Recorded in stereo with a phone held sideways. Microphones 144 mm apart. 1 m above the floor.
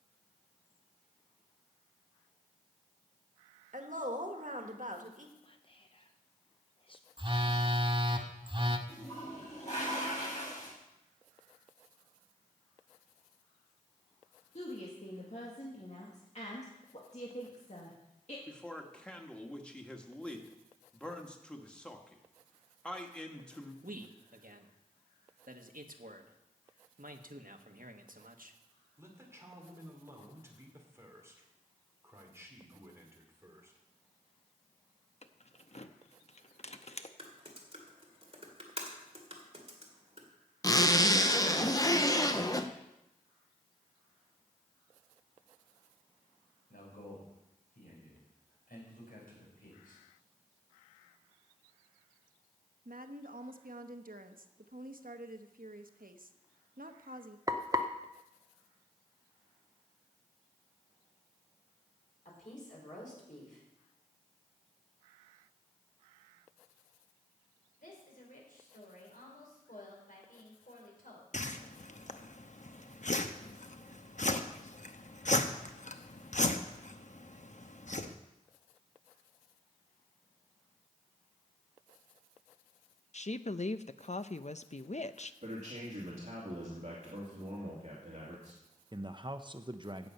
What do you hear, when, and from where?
3.7 s a woman speaking: 60° right (ahead or behind), 1.4 m
5.4 s whispering: 35° left (ahead or behind), 0.7 m
7.2 s a phone buzzing: 35° right (ahead or behind), 1.2 m
8.9 s a toilet flushing: 55° left (ahead or behind), 7.5 m
14.6 s a woman speaking: 50° left (ahead or behind), 1.8 m
18.5 s a man speaking: 5° left (ahead or behind), 1.4 m
23.8 s a man speaking: 75° right (ahead or behind), 1.1 m
29.0 s a man speaking: 20° right (ahead or behind), 2.5 m
35.2 s keys jangling: 50° left (ahead or behind), 0.6 m
37.2 s typing on a keyboard: 45° right (ahead or behind), 2.5 m
40.6 s a zipper: 25° left (ahead or behind), 0.8 m
46.7 s a man speaking: 75° left (ahead or behind), 5.5 m
52.9 s a woman speaking: 75° right (ahead or behind), 0.9 m
57.5 s frying: 25° right (ahead or behind), 0.8 m
62.2 s a woman speaking: 60° left (ahead or behind), 4.5 m
67.8 s a woman speaking: 70° left (ahead or behind), 4 m
71.3 s a whoosh: 55° left (ahead or behind), 0.8 m
83.1 s a woman speaking: 50° left (ahead or behind), 0.5 m
85.4 s a man speaking: 50° right (ahead or behind), 2.5 m
88.9 s a man speaking: 35° right (ahead or behind), 0.5 m